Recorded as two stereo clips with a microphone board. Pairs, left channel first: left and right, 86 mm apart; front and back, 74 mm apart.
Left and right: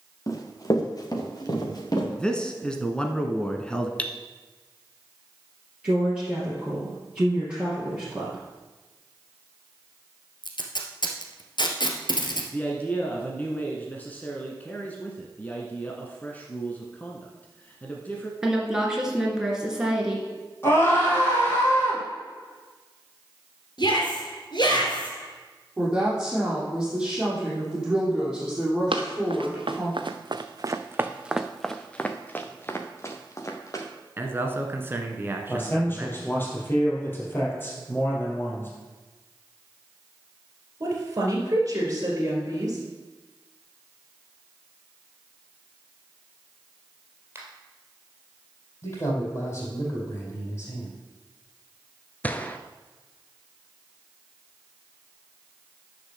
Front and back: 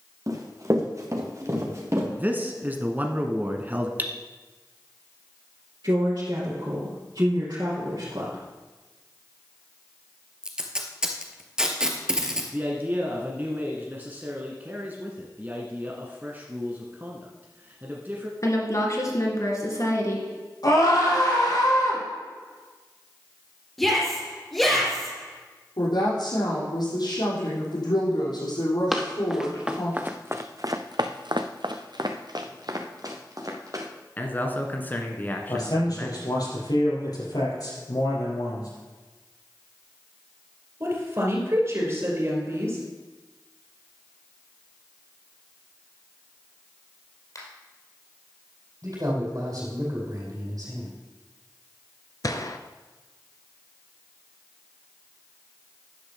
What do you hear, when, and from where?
0.3 s running footsteps: 140° left, 1.6 m; by 2.1 s 130° left, 2.5 m
2.2 s a man speaking: 155° left, 1.1 m
4.0 s cutlery clinking: 145° left, 0.7 m
5.8 s a woman speaking: 165° right, 2.5 m
10.4 s tape being pulled: 100° left, 1.3 m
12.5 s a man speaking: 140° left, 1.2 m
18.4 s a woman speaking: 10° right, 2.5 m
20.6 s a scream: 30° left, 4.5 m
23.8 s a shout: 90° left, 3 m
25.8 s a woman speaking: 10° right, 4 m
28.9 s running footsteps: 90° right, 1.4 m; by 33.9 s 140° left, 1.9 m
34.2 s a man speaking: 45° right, 1.3 m
35.5 s a man speaking: 25° left, 3.5 m
40.8 s a woman speaking: 140° right, 3 m
47.4 s a finger snap: 30° right, 3 m
48.8 s a man speaking: 145° left, 4.5 m
52.2 s a gunshot: 20° left, 0.7 m